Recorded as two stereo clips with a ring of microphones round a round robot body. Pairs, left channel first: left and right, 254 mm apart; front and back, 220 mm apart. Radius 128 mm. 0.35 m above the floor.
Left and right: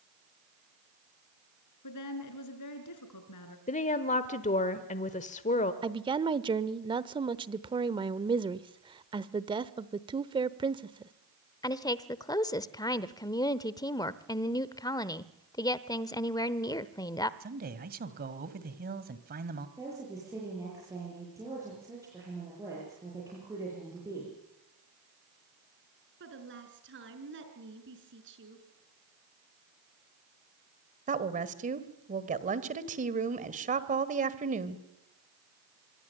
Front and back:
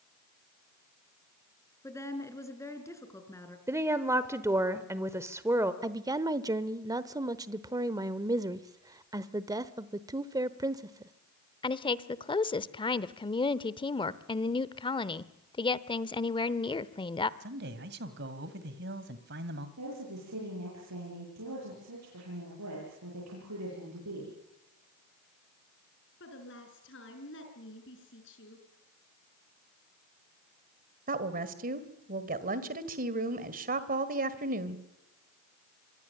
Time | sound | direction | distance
1.8 | a woman speaking | 75° left | 4.5 m
3.7 | a woman speaking | 115° left | 1.1 m
5.8 | a woman speaking | 130° right | 0.8 m
11.6 | a woman speaking | 35° left | 0.9 m
17.4 | a man speaking | 140° right | 2 m
19.8 | a woman speaking | 170° right | 9 m
26.2 | a woman speaking | 45° right | 5.5 m
31.1 | a woman speaking | 140° right | 1.8 m